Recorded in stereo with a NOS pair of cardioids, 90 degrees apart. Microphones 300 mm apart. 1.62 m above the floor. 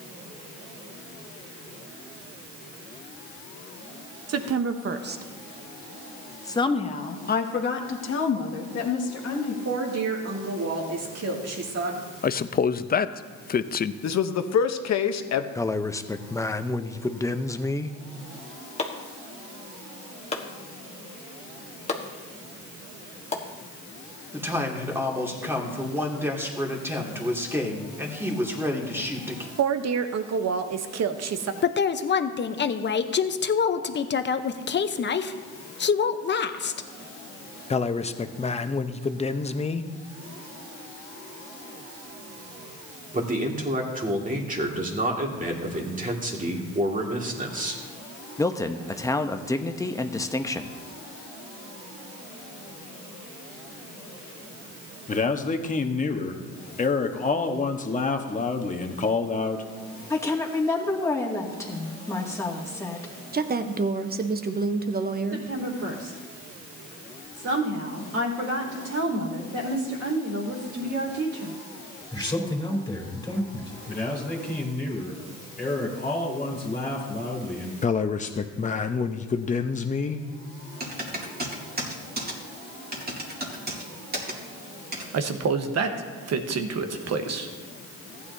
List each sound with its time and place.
4.3 s a woman speaking: 50° right, 1.1 m; by 9.6 s 55° left, 2 m
9.7 s a woman speaking: 55° right, 2.5 m
12.2 s a man speaking: 30° left, 0.6 m
14.0 s a man speaking: 60° left, 1.0 m
15.6 s a man speaking: 10° left, 0.7 m
18.8 s chopping: 20° left, 1.3 m
24.3 s a man speaking: 5° right, 2.5 m
29.6 s a woman speaking: 55° right, 0.9 m
31.6 s a woman speaking: 35° left, 0.8 m
37.7 s a man speaking: 20° left, 0.8 m
43.1 s a man speaking: 25° right, 2 m
48.4 s a man speaking: 10° left, 0.7 m
55.1 s a man speaking: 25° left, 1.2 m
60.1 s a woman speaking: 10° left, 2 m
63.3 s a woman speaking: 30° right, 1.0 m
65.3 s a woman speaking: 55° right, 3.5 m
72.1 s a man speaking: 15° left, 3.5 m
73.9 s a man speaking: 25° left, 2.5 m
77.8 s a man speaking: 25° left, 0.6 m
80.8 s typing on a keyboard: 30° right, 2.5 m
85.1 s a man speaking: 60° right, 1.2 m